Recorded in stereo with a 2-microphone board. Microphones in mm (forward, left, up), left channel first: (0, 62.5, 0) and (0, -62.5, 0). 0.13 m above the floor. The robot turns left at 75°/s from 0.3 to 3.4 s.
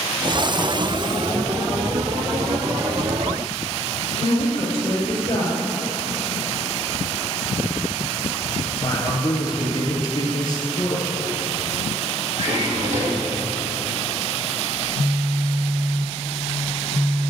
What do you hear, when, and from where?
4.2 s a woman speaking: 45° left (ahead or behind), 2 m
8.8 s a man speaking: 35° left (ahead or behind), 2.5 m
12.4 s a drawer: 70° right (ahead or behind), 3 m
14.8 s a phone buzzing: 60° right (ahead or behind), 2.5 m